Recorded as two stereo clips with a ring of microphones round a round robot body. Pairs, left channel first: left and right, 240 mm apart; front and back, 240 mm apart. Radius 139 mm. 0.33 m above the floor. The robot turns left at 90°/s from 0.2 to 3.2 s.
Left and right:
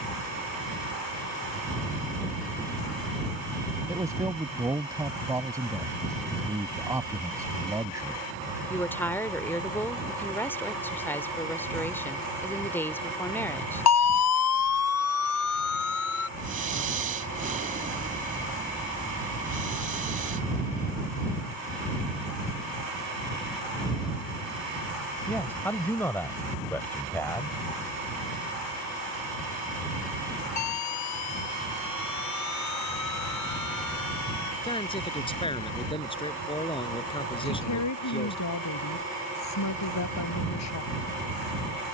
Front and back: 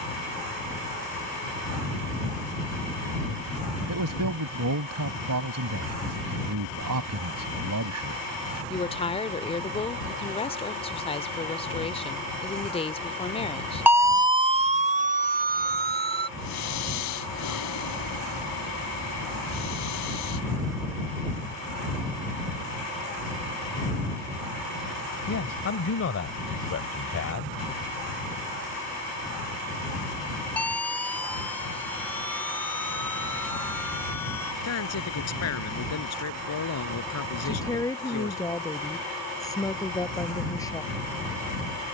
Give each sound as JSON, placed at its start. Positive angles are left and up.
{"t": 3.9, "sound": "a man speaking", "azimuth_deg": -170}
{"t": 8.7, "sound": "a woman speaking", "azimuth_deg": 20}
{"t": 13.9, "sound": "a siren", "azimuth_deg": 100}
{"t": 16.4, "sound": "breathing", "azimuth_deg": -30}
{"t": 25.3, "sound": "a man speaking", "azimuth_deg": 10}
{"t": 30.6, "sound": "a siren", "azimuth_deg": 85}
{"t": 34.6, "sound": "a man speaking", "azimuth_deg": 20}
{"t": 37.5, "sound": "a woman speaking", "azimuth_deg": 75}